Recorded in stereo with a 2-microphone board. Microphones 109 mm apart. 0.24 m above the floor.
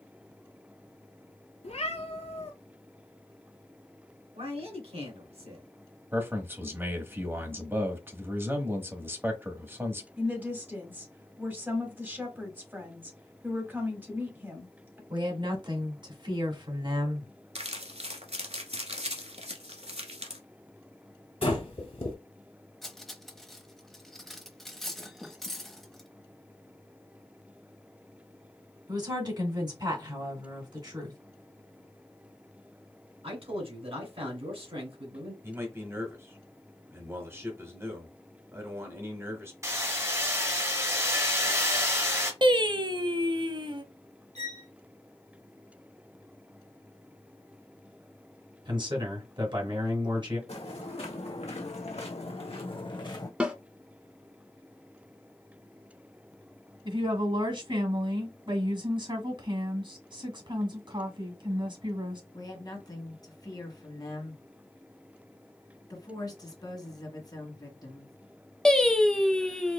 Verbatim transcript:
Why any candle, he said. Reference was made a few lines above to the resemblance of the specter of Sunspot. In the distance were some of the shepherd's friends who were coming to meet him. We had nothing to fear from them. It was hard to convince Pat, however, of the truth. I told you that I found your strength with women. He might be nervous, and while the ship is new, I don't want any nervous... Consider that by marrying Morgia... If you have a large family, by using several pans, six pounds of coffee can thus be roasted. We had nothing to fear from them. The forest disposes of its own victims.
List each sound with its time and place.
1.6 s a cat meowing: 75° left (ahead or behind), 0.9 m
4.3 s a man speaking: 65° right (ahead or behind), 2.5 m
6.1 s a man speaking: 20° right (ahead or behind), 1.1 m
10.2 s a woman speaking: 15° right (ahead or behind), 1.4 m
15.1 s a woman speaking: 45° right (ahead or behind), 1.7 m
17.6 s crumpling: 75° right (ahead or behind), 1.0 m
21.4 s breathing: 60° left (ahead or behind), 1.6 m
22.8 s cutlery clinking: 5° left (ahead or behind), 0.7 m
28.9 s a woman speaking: 40° right (ahead or behind), 2 m
33.2 s a man speaking: 60° right (ahead or behind), 2 m
35.4 s a man speaking: 20° right (ahead or behind), 1.1 m
39.6 s hammering: 25° right (ahead or behind), 1.3 m
42.4 s singing: 45° right (ahead or behind), 0.5 m
44.4 s a violin: 85° right, 1.6 m
48.6 s a man speaking: 45° right (ahead or behind), 1.7 m
50.5 s footsteps: 70° left (ahead or behind), 1.4 m; by 53.3 s 35° left (ahead or behind), 1.0 m
53.4 s a snare drum: 10° right (ahead or behind), 0.8 m
56.9 s a woman speaking: 45° right (ahead or behind), 1.6 m
62.3 s a woman speaking: 35° left (ahead or behind), 1.9 m
68.7 s singing: 5° left (ahead or behind), 0.6 m